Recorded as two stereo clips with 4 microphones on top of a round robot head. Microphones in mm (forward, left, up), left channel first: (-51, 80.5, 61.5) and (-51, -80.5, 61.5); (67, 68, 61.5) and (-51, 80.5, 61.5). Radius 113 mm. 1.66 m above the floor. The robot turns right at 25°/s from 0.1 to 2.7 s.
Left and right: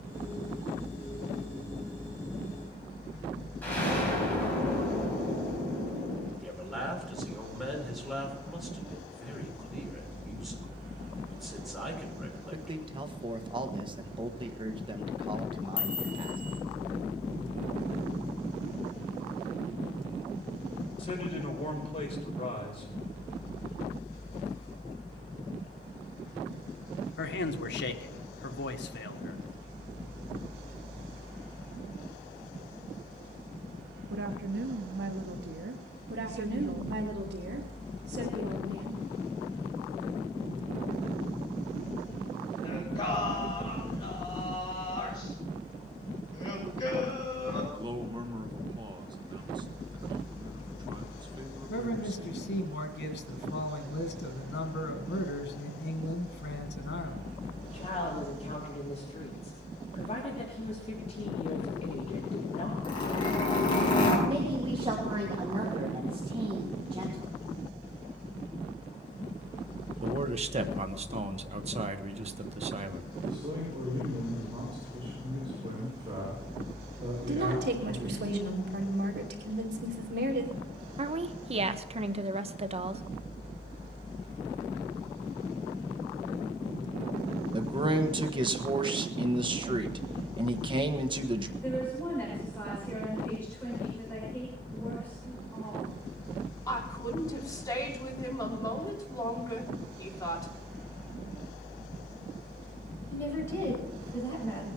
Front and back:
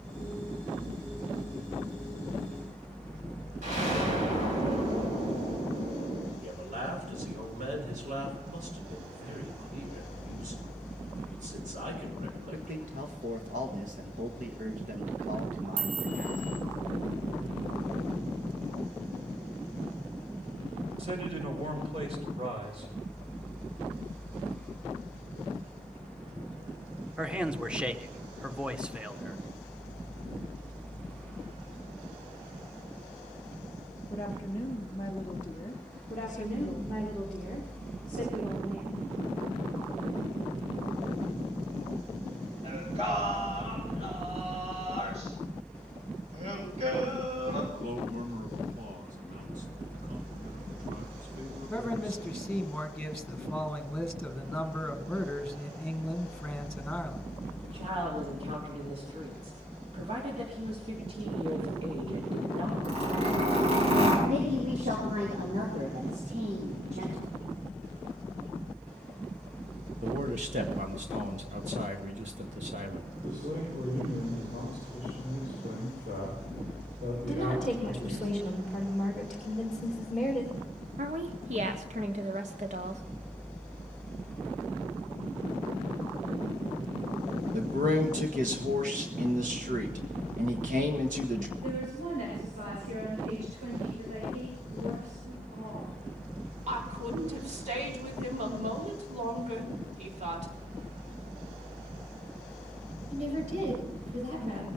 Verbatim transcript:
He laughed as the old man. His laugh must have been very clear and musical, since I can recollect. Quickly tell forth all this and boldly urge them to call to mind the past. Set it in a warm place to rise. Her hands were shaking. Her voice failed her. Good afternoon, my little dear. Good afternoon, my little dear, said the old man. The governors, the governors. Low murmur of applause announced the Reverend Mister Seymour gives the following list of the number of murders in England, France, and Ireland. A child was encountered in the streets, provided that he was fifteen years of age and did not. Maybe we shall find another that is tame and gentle. The warder's step on the stones outside resisted the silence. Did not take much persuasion on the part of Margaret to convince Missus Meredith, aren't we? He asked, turning to the rest of the dolls. The groom took his horse in the street, and he came into the... There is one exercise here on page twenty that I hate worse than all. I couldn't have stayed with him a moment longer, he thought. You never did, for that matter.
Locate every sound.
3.6 s an explosion: 170° left, 7.5 m
6.4 s a man speaking: straight behind, 6 m
12.3 s a man speaking: 145° right, 1.5 m
15.8 s a chime: 140° left, 3 m
21.0 s a man speaking: 145° left, 5.5 m
27.2 s a man speaking: 90° left, 1.4 m
34.1 s a woman speaking: 75° right, 0.6 m
36.1 s a woman speaking: 90° right, 1.7 m
42.6 s singing: 155° left, 7.5 m
47.7 s a man speaking: 150° right, 1.8 m
51.7 s a man speaking: 80° left, 2 m
57.6 s a woman speaking: 140° left, 3.5 m
62.8 s a zipper: 150° left, 6.5 m
64.3 s a woman speaking: 145° right, 2.5 m
70.0 s a man speaking: 135° right, 1.1 m
73.1 s a man speaking: 150° right, 6.5 m
77.2 s a woman speaking: 95° right, 3 m
81.0 s a woman speaking: 140° right, 0.9 m
87.5 s a man speaking: 150° right, 1.5 m
91.6 s a woman speaking: 170° left, 5.5 m
96.7 s a woman speaking: 160° left, 4 m
103.1 s a woman speaking: 165° left, 8 m